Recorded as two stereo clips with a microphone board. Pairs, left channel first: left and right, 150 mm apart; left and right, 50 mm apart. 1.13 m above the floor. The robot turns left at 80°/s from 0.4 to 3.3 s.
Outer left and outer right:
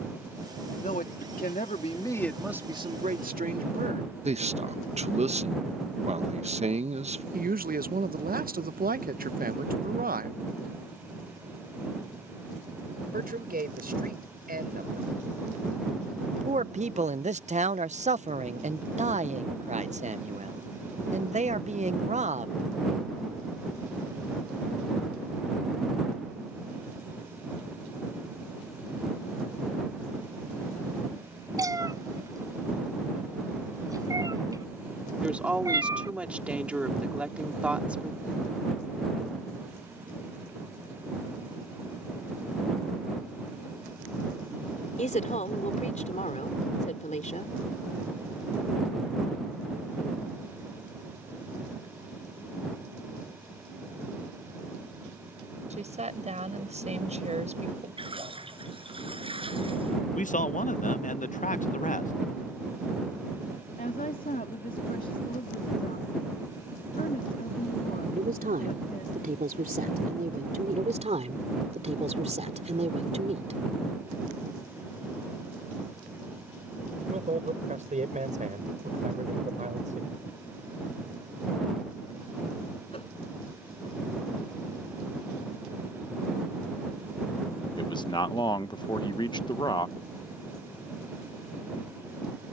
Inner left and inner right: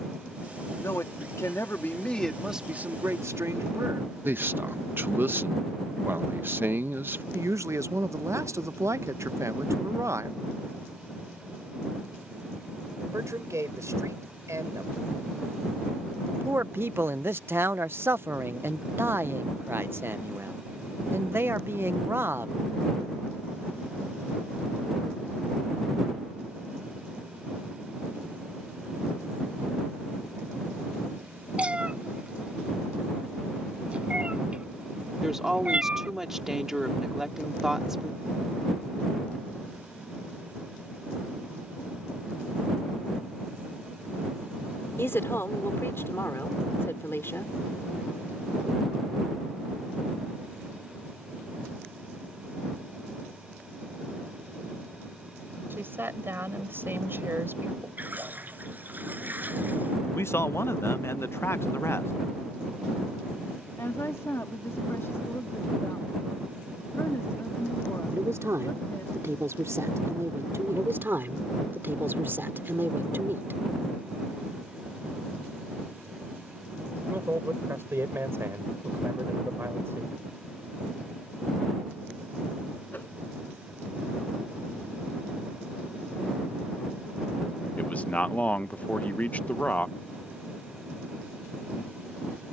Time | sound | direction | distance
0.8 | a man speaking | 125° left | ?
4.2 | a man speaking | 45° right (ahead or behind) | ?
7.3 | a man speaking | 75° right (ahead or behind) | ?
13.1 | a man speaking | 85° right | ?
16.3 | a man speaking | 50° right (ahead or behind) | ?
31.6 | a cat meowing | 20° right (ahead or behind) | ?
35.2 | a woman speaking | 10° right (ahead or behind) | ?
45.0 | a woman speaking | 55° left (ahead or behind) | ?
55.7 | a woman speaking | 50° right (ahead or behind) | ?
58.0 | a splash | 35° right (ahead or behind) | ?
60.1 | a man speaking | 60° left (ahead or behind) | ?
63.8 | a woman speaking | 65° left (ahead or behind) | ?
68.0 | a man speaking | 70° right (ahead or behind) | ?
70.7 | a man speaking | 50° right (ahead or behind) | ?
77.1 | a man speaking | 55° right (ahead or behind) | ?
82.9 | a whoosh | 40° left (ahead or behind) | ?
87.8 | a man speaking | 30° left (ahead or behind) | ?